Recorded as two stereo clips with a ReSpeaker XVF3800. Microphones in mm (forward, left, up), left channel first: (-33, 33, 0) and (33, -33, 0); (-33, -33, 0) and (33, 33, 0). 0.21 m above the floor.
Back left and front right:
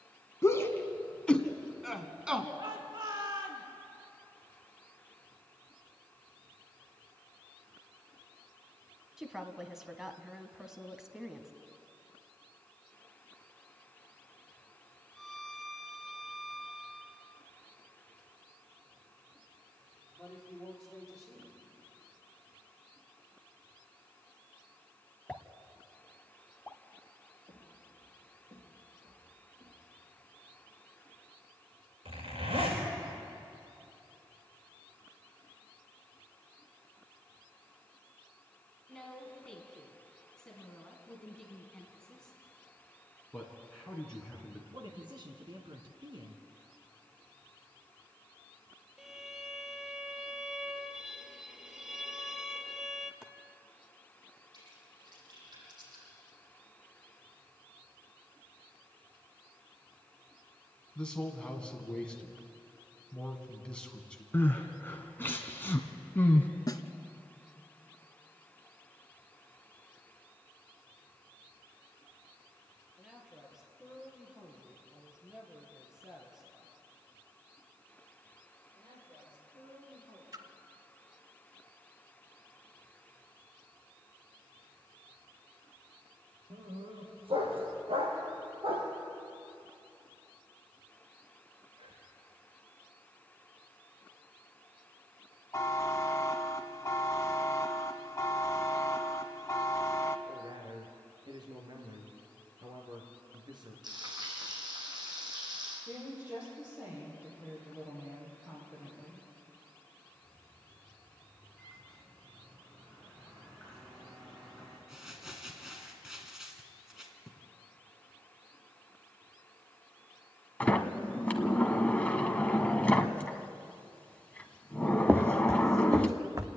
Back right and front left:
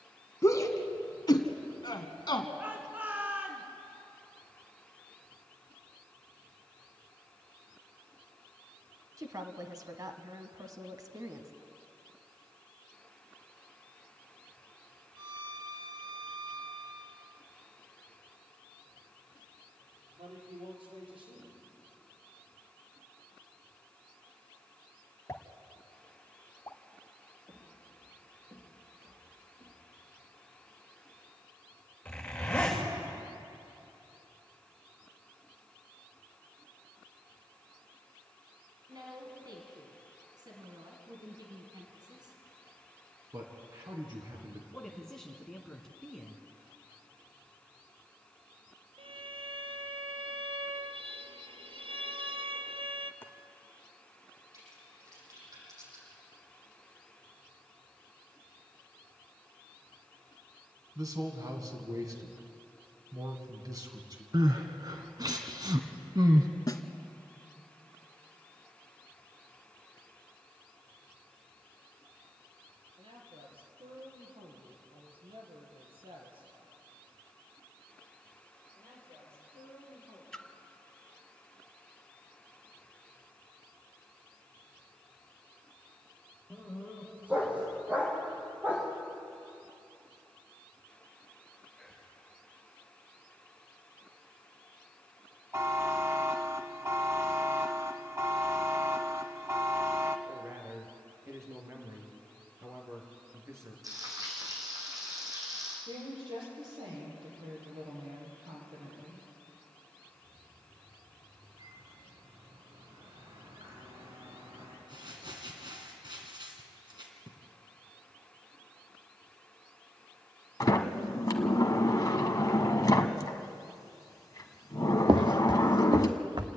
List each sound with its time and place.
0.4 s a shout: 175° right, 1.5 m; by 2.5 s 120° right, 1.7 m
2.6 s a shout: 20° right, 2.5 m
9.2 s a woman speaking: 40° left, 1.3 m
15.2 s a violin: 50° left, 1.1 m
20.1 s a man speaking: 50° left, 6 m
25.3 s a pop: 155° right, 1.1 m
27.5 s footsteps: 10° right, 8.5 m; by 29.7 s 5° left, 10 m
32.0 s a zipper: 55° right, 7 m
38.9 s a woman speaking: 55° left, 2.5 m
43.3 s a man speaking: 55° left, 2 m
44.7 s a man speaking: 50° right, 1.6 m
49.0 s a violin: 40° left, 0.8 m
53.2 s chopping: 115° right, 1.4 m
54.5 s a crack: 5° right, 8.5 m
61.0 s a man speaking: 60° left, 2 m
64.3 s crying: 75° left, 1.3 m
66.7 s a snare drum: straight behind, 0.8 m
73.0 s a man speaking: 40° left, 4 m
78.8 s a man speaking: 5° right, 8 m
80.3 s a splash: 55° right, 0.7 m
86.5 s a dog barking: 30° right, 5.5 m
91.8 s whispering: 45° right, 3.5 m
95.5 s a buzzer: 95° left, 1.1 m
100.3 s a man speaking: 10° right, 3.5 m
103.8 s frying: 5° right, 5 m
105.9 s a woman speaking: 25° left, 7.5 m
110.2 s a microwave: 55° left, 9.5 m
114.9 s crumpling: 40° left, 2.5 m
120.6 s a sliding door: 155° right, 0.9 m
125.1 s footsteps: 25° left, 0.5 m; by 126.5 s 5° left, 1.2 m